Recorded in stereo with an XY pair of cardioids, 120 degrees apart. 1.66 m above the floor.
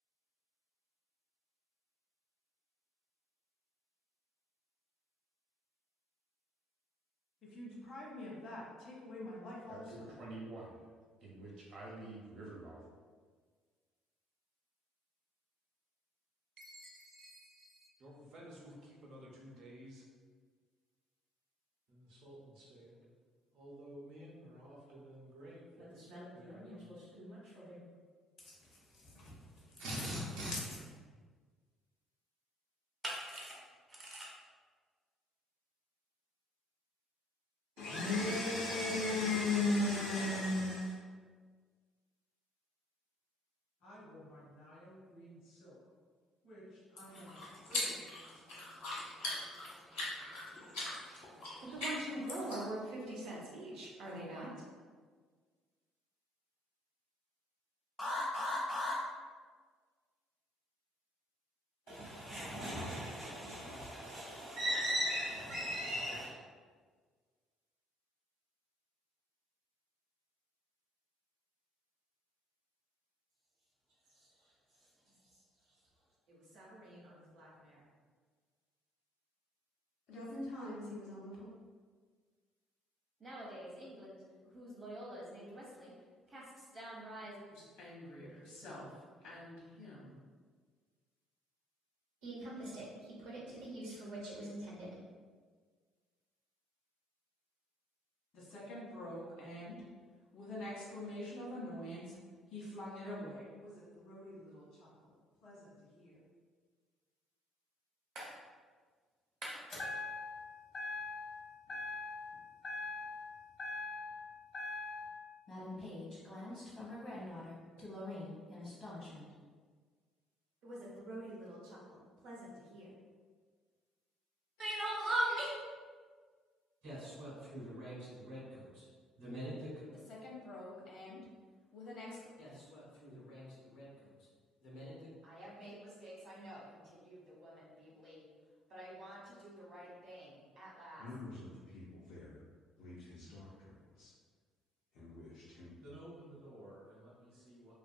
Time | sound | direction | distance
7.4 | a woman speaking | 40° left | 0.7 m
9.7 | a man speaking | 50° right | 0.8 m
16.6 | a chime | 45° right | 0.9 m
18.0 | a man speaking | 50° right | 0.6 m
21.9 | a man speaking | 70° right | 0.8 m
25.8 | a woman speaking | 60° right | 1.1 m
28.4 | tearing paper | 50° left | 0.7 m
29.8 | a drill | 70° right | 0.6 m
33.0 | a camera shutter | 30° right | 0.5 m
37.8 | a blender | 60° left | 0.6 m
43.8 | a woman speaking | 65° left | 1.2 m
47.0 | chewing | 65° left | 1.3 m
51.6 | a woman speaking | 60° right | 0.6 m
58.0 | an alarm | 30° left | 0.7 m
61.9 | a bird | 50° right | 0.9 m
73.3 | whispering | 55° right | 1.1 m
76.3 | a woman speaking | 60° right | 0.8 m
80.1 | a woman speaking | 60° left | 1.0 m
83.2 | a woman speaking | 30° right | 0.7 m
87.5 | a woman speaking | 55° left | 0.9 m
92.2 | a woman speaking | 65° right | 0.9 m
98.3 | a woman speaking | 50° left | 0.9 m
103.5 | a woman speaking | 65° left | 1.3 m
108.2 | a clap | 45° right | 0.7 m
109.7 | a chime | 40° left | 0.7 m
115.5 | a woman speaking | 25° left | 0.6 m
120.6 | a woman speaking | 60° right | 0.7 m
124.6 | crying | 25° right | 0.6 m
126.8 | a man speaking | 50° right | 1.0 m
129.9 | a woman speaking | 45° left | 0.7 m
132.4 | a man speaking | 70° left | 0.7 m
135.2 | a woman speaking | 45° right | 0.9 m
141.0 | a man speaking | 70° left | 0.6 m
145.8 | a man speaking | 55° right | 0.9 m